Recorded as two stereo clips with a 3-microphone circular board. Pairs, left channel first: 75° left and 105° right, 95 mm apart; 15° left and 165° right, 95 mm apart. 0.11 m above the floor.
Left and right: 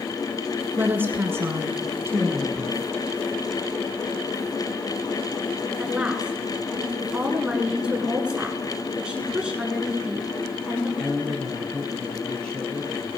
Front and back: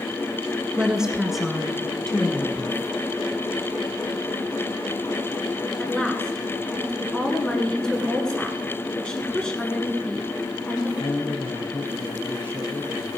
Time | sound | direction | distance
0.8 | a woman speaking | 105° right | 1.5 m
5.8 | a woman speaking | 50° right | 1.4 m
11.0 | a man speaking | 5° right | 3 m